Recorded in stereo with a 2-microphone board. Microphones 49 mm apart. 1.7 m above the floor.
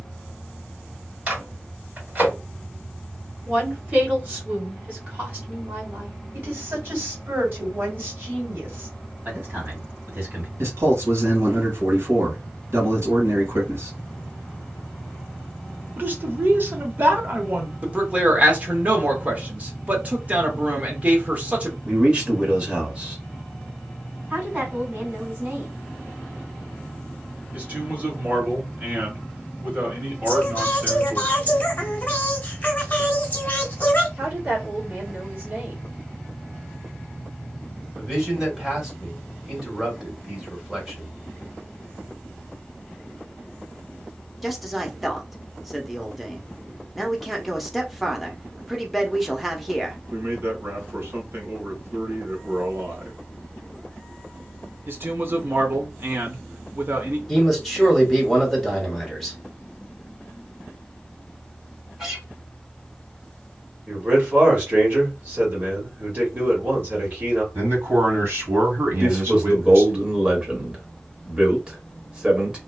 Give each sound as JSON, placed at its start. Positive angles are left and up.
{"t": 1.3, "sound": "a microwave", "side_deg": -30, "distance_m": 2.0}
{"t": 3.5, "sound": "a woman speaking", "side_deg": -35, "distance_m": 1.6}
{"t": 6.3, "sound": "a woman speaking", "side_deg": -50, "distance_m": 1.9}
{"t": 9.2, "sound": "a man speaking", "side_deg": -45, "distance_m": 1.6}
{"t": 10.6, "sound": "a man speaking", "side_deg": -65, "distance_m": 1.6}
{"t": 16.0, "sound": "a woman speaking", "side_deg": -40, "distance_m": 0.8}
{"t": 17.8, "sound": "a man speaking", "side_deg": -30, "distance_m": 1.0}
{"t": 21.9, "sound": "a man speaking", "side_deg": -25, "distance_m": 1.1}
{"t": 24.3, "sound": "a woman speaking", "side_deg": -30, "distance_m": 2.0}
{"t": 27.5, "sound": "a man speaking", "side_deg": -30, "distance_m": 1.6}
{"t": 30.2, "sound": "singing", "side_deg": 35, "distance_m": 0.8}
{"t": 34.2, "sound": "a woman speaking", "side_deg": -35, "distance_m": 1.7}
{"t": 38.0, "sound": "a man speaking", "side_deg": -10, "distance_m": 1.4}
{"t": 44.4, "sound": "a man speaking", "side_deg": 0, "distance_m": 0.6}
{"t": 50.1, "sound": "a man speaking", "side_deg": -50, "distance_m": 1.4}
{"t": 54.9, "sound": "a man speaking", "side_deg": -45, "distance_m": 0.7}
{"t": 57.3, "sound": "a man speaking", "side_deg": 5, "distance_m": 1.4}
{"t": 62.0, "sound": "a guitar", "side_deg": -10, "distance_m": 1.4}
{"t": 63.9, "sound": "a man speaking", "side_deg": -40, "distance_m": 1.7}
{"t": 67.5, "sound": "a man speaking", "side_deg": -45, "distance_m": 1.9}
{"t": 69.0, "sound": "a man speaking", "side_deg": -20, "distance_m": 1.1}